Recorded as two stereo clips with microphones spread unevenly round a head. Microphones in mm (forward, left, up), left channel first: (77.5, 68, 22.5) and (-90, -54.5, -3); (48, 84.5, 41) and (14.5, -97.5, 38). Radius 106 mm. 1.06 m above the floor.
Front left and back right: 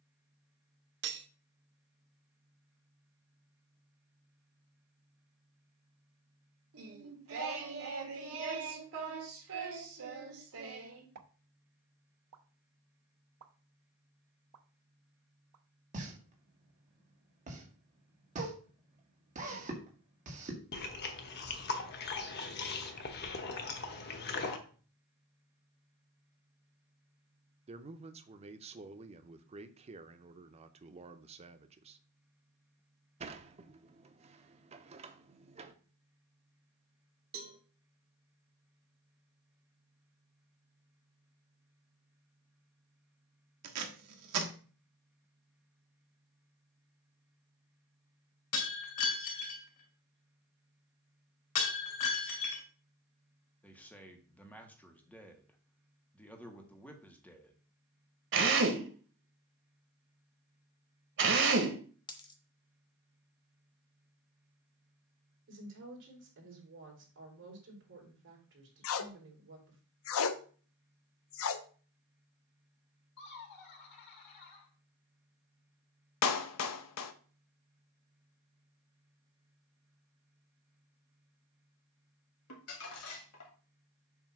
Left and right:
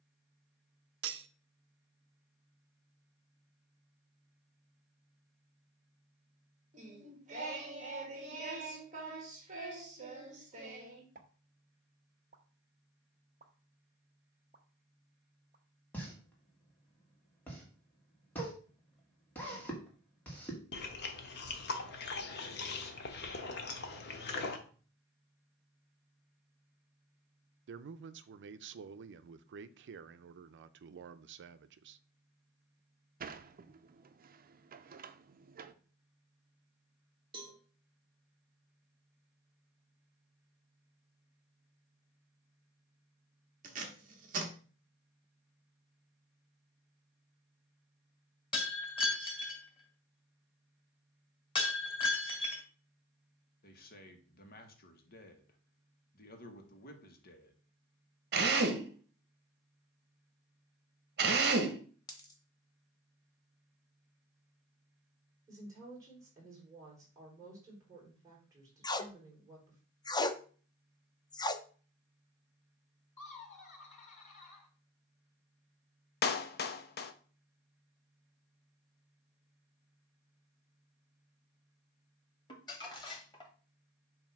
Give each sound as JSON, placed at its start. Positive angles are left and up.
{"t": 1.0, "sound": "cutlery clinking", "azimuth_deg": -100, "distance_m": 0.6}
{"t": 6.7, "sound": "singing", "azimuth_deg": -155, "distance_m": 1.7}
{"t": 11.2, "sound": "a pop", "azimuth_deg": -155, "distance_m": 0.7}
{"t": 15.9, "sound": "a pop", "azimuth_deg": 160, "distance_m": 1.8}
{"t": 20.7, "sound": "chewing", "azimuth_deg": 60, "distance_m": 1.0}
{"t": 27.7, "sound": "a man speaking", "azimuth_deg": -85, "distance_m": 0.5}
{"t": 33.2, "sound": "a sliding door", "azimuth_deg": -105, "distance_m": 0.6}
{"t": 37.3, "sound": "a cowbell", "azimuth_deg": -170, "distance_m": 1.4}
{"t": 43.6, "sound": "tape being pulled", "azimuth_deg": -155, "distance_m": 1.2}
{"t": 48.5, "sound": "breaking glass", "azimuth_deg": 15, "distance_m": 2.0}
{"t": 53.6, "sound": "a man speaking", "azimuth_deg": 120, "distance_m": 1.3}
{"t": 58.3, "sound": "a drill", "azimuth_deg": -130, "distance_m": 1.2}
{"t": 62.1, "sound": "a dropped coin", "azimuth_deg": 35, "distance_m": 0.9}
{"t": 65.5, "sound": "a woman speaking", "azimuth_deg": -175, "distance_m": 3.5}
{"t": 68.8, "sound": "tape being pulled", "azimuth_deg": 10, "distance_m": 0.6}
{"t": 73.2, "sound": "laughter", "azimuth_deg": 30, "distance_m": 3.0}
{"t": 76.2, "sound": "a clap", "azimuth_deg": 45, "distance_m": 0.7}
{"t": 82.5, "sound": "crumpling", "azimuth_deg": 15, "distance_m": 2.0}